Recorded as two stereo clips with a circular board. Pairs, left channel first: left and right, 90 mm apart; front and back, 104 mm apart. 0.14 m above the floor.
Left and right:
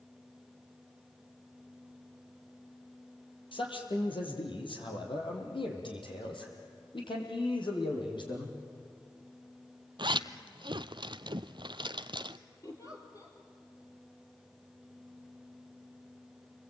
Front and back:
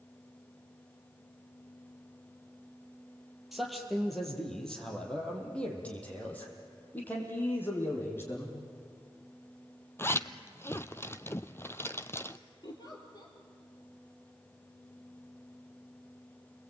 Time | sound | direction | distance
3.5 | a man speaking | 90° left | 4.5 m
10.0 | a zipper | 65° right | 0.8 m
12.6 | a giggle | 45° left | 3.5 m